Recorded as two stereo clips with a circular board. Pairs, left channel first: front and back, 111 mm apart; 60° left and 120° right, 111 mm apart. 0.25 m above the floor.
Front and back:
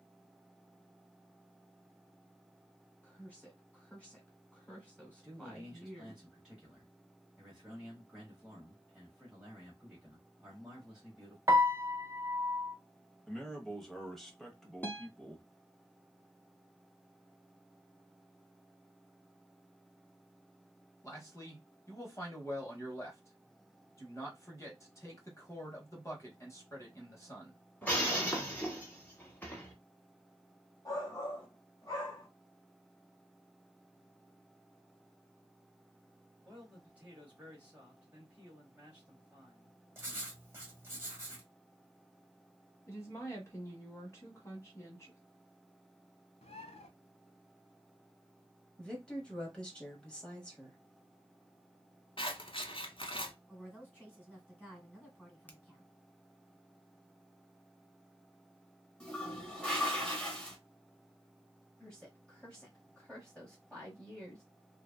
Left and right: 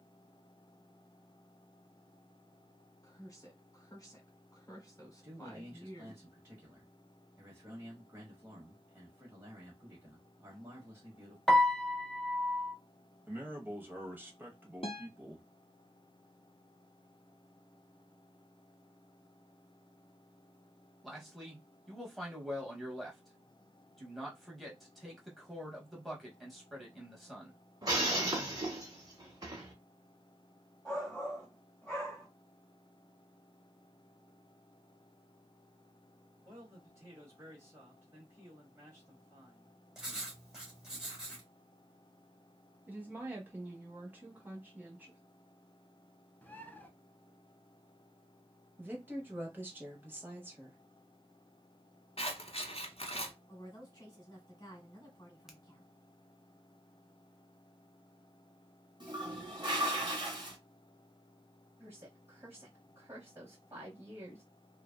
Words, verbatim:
Curse it, curse it, curse those Two monoecious plants in particular, Erythronium grandiflorum and Fritillaria pudica, are marvelously beautiful. The Marrables are respectable people. Lastly, you will find a well on your left. Do not forget to take the cord of the bucket and spread it in the sun. Boil the potatoes very soft, then peel and mash them fine. It is my opinion you are too conscientious. Victor drew up his chair beside her. Or were those traces left to guide another party from the camp? Curse it, curse it, curse those five years.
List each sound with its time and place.
3.0 s a woman speaking: 65° left, 1.7 m
5.2 s a man speaking: 110° right, 1.2 m
11.5 s a piano: 140° left, 0.7 m
13.3 s a man speaking: 85° right, 1.0 m
14.8 s a guitar: 70° left, 0.7 m
21.0 s a man speaking: 30° right, 1.3 m
27.8 s breaking glass: 75° right, 1.4 m
30.9 s a shout: 15° right, 1.8 m
36.5 s a man speaking: 125° right, 1.1 m
40.0 s writing: 165° left, 1.5 m
42.9 s a woman speaking: 55° right, 1.4 m
46.4 s a bird: 15° right, 0.6 m
48.8 s a woman speaking: 70° right, 1.4 m
52.2 s scissors: 35° left, 0.6 m
53.5 s a woman speaking: 70° left, 1.7 m
55.5 s a finger snap: 40° right, 0.7 m
59.0 s a toilet flushing: 80° right, 2 m
61.8 s a woman speaking: 75° right, 1.2 m